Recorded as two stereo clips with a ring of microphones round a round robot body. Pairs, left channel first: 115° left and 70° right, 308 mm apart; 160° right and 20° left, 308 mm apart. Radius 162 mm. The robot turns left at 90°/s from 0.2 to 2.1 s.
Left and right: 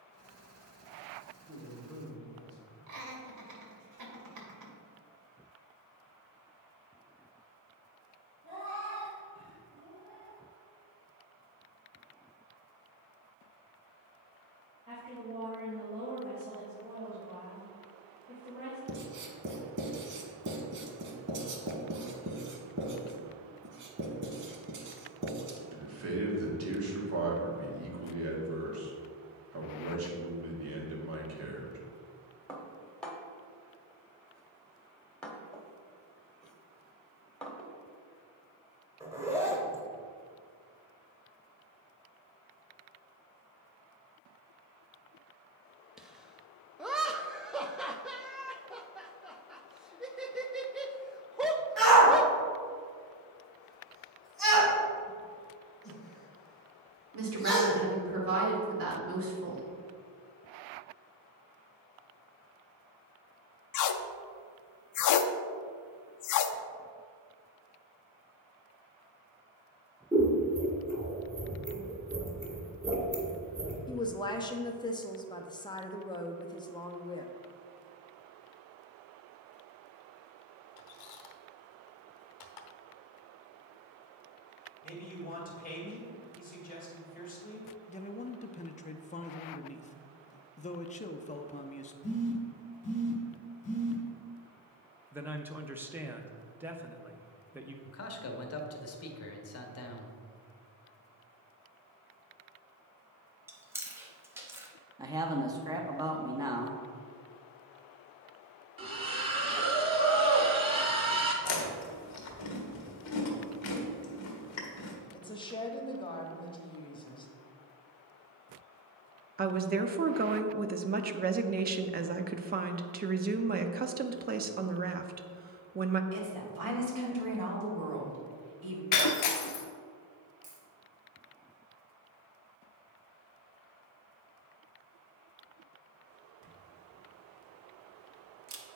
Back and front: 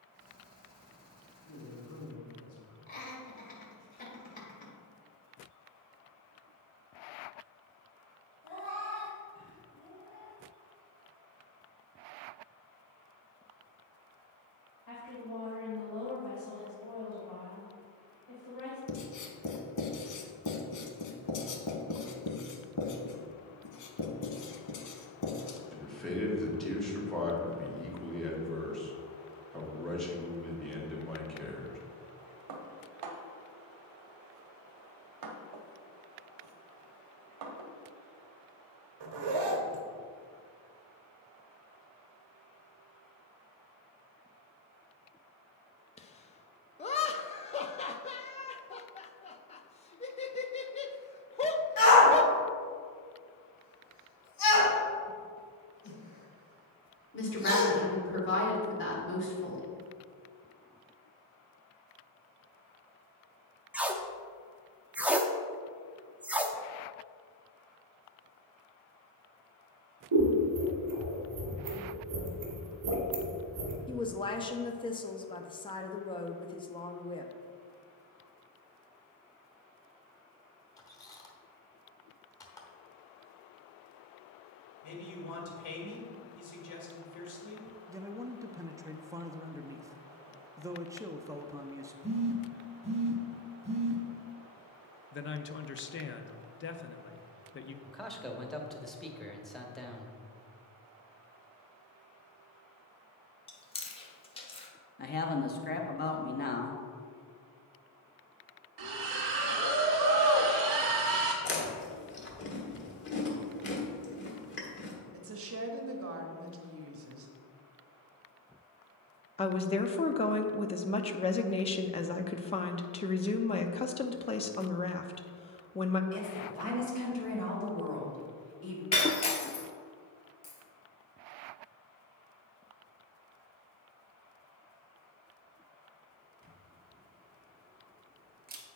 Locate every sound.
1.4 s a man speaking: 125° right, 2 m; by 2.8 s 175° left, 2 m
2.9 s laughter: 95° right, 2.5 m
8.4 s a cat meowing: 120° right, 3 m
14.9 s a woman speaking: 140° right, 3 m
18.9 s writing: 120° right, 1.1 m
25.7 s a man speaking: 70° right, 1.7 m
32.5 s dishes clattering: 25° left, 1.0 m
39.0 s a zipper: 15° left, 1.0 m
46.0 s laughter: 155° right, 0.6 m
51.8 s a shout: 160° right, 3 m
57.1 s a woman speaking: 110° right, 2 m
63.7 s tape being pulled: 105° left, 0.5 m
70.1 s scissors: 10° left, 1.7 m
73.9 s a woman speaking: 160° left, 0.7 m
80.8 s a squeak: 125° left, 0.9 m
84.8 s a man speaking: 175° left, 2.5 m
87.9 s a man speaking: 90° left, 0.6 m
92.0 s a phone buzzing: 70° left, 1.3 m
95.1 s a man speaking: 145° right, 0.7 m
97.8 s a man speaking: 115° left, 1.0 m
103.5 s chewing: 135° right, 1.2 m
105.0 s a man speaking: 135° right, 0.8 m
108.8 s a splash: 5° left, 1.5 m
111.4 s chewing: 150° left, 1.6 m
115.1 s a woman speaking: 45° left, 1.0 m
119.4 s a woman speaking: 100° right, 0.6 m
126.1 s a woman speaking: 90° right, 2.5 m
128.9 s breaking glass: 135° left, 0.9 m
130.4 s a dropped coin: 110° right, 3 m
136.4 s a camera shutter: 30° right, 1.2 m